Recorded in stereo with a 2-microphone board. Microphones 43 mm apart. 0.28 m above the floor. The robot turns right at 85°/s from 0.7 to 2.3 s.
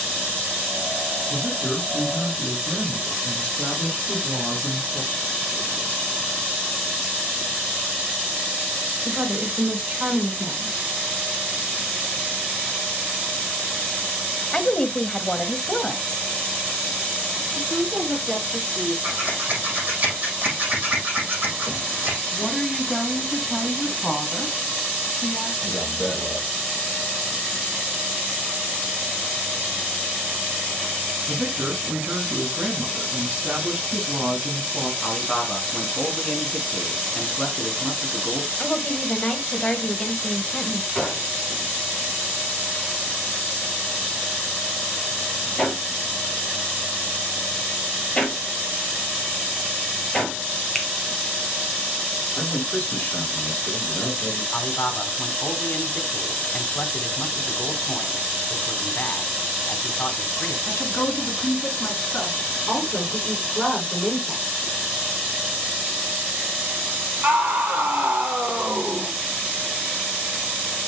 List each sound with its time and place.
1.3 s a man speaking: 90° left, 4 m; by 5.0 s 175° left, 4 m
9.1 s a woman speaking: 35° right (ahead or behind), 2.5 m
14.5 s a woman speaking: 20° left (ahead or behind), 1.1 m
17.5 s a woman speaking: 30° right (ahead or behind), 5 m
19.0 s scissors: 40° right (ahead or behind), 6 m
22.3 s a woman speaking: 5° left (ahead or behind), 2.5 m
25.6 s a man speaking: 25° left (ahead or behind), 3 m
31.3 s a man speaking: 35° right (ahead or behind), 3 m
35.0 s a man speaking: 25° left (ahead or behind), 3 m
38.6 s a woman speaking: 25° left (ahead or behind), 1.6 m
41.0 s a gunshot: 10° left (ahead or behind), 5 m
45.6 s hammering: 10° left (ahead or behind), 6.5 m
50.8 s a finger snap: 5° left (ahead or behind), 2.5 m
52.3 s a man speaking: 40° left (ahead or behind), 3.5 m
54.5 s a man speaking: 55° left (ahead or behind), 1.7 m
60.7 s a woman speaking: 60° left (ahead or behind), 3 m
62.7 s a woman speaking: 10° left (ahead or behind), 7 m
67.2 s a scream: 50° right (ahead or behind), 6 m